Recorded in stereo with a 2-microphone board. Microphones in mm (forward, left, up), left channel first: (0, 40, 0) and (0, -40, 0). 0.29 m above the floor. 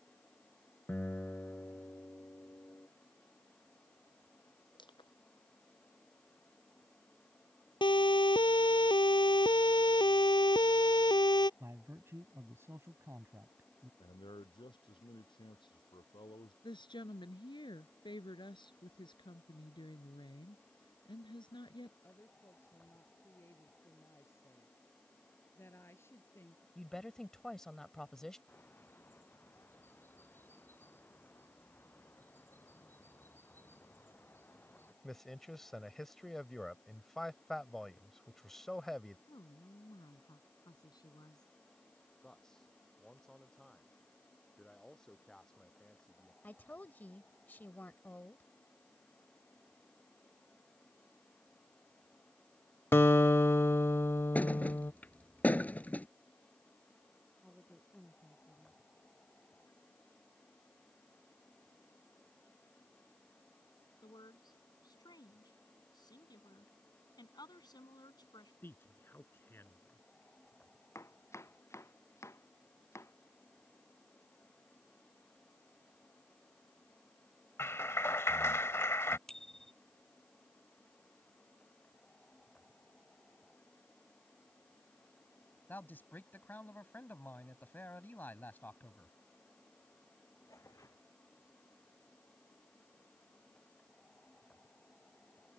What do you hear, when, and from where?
0.9 s a guitar: 25° left (ahead or behind)
4.8 s crushing: 80° left
7.8 s a siren: 75° left (ahead or behind); by 11.5 s 60° left (ahead or behind)
11.6 s a man speaking: 35° right (ahead or behind)
14.0 s a man speaking: 80° left
16.6 s a woman speaking: 75° left (ahead or behind)
22.0 s a woman speaking: 30° left (ahead or behind)
26.8 s a woman speaking: 5° left (ahead or behind)
28.5 s a bird: 30° left (ahead or behind)
35.0 s a man speaking: 5° left (ahead or behind)
39.3 s a woman speaking: 60° left (ahead or behind)
42.2 s a man speaking: 10° left (ahead or behind)
46.4 s a woman speaking: 25° left (ahead or behind)
52.9 s a guitar: 30° left (ahead or behind)
54.4 s a thud: 20° left (ahead or behind)
57.4 s a woman speaking: centre (ahead or behind)
64.0 s a woman speaking: 60° left (ahead or behind)
68.6 s a man speaking: 30° left (ahead or behind)
71.0 s chopping: 35° left (ahead or behind)
77.6 s a clap: 35° left (ahead or behind)
79.3 s a bicycle bell: 5° left (ahead or behind)
85.7 s a man speaking: 25° left (ahead or behind)
90.5 s tearing paper: 45° left (ahead or behind)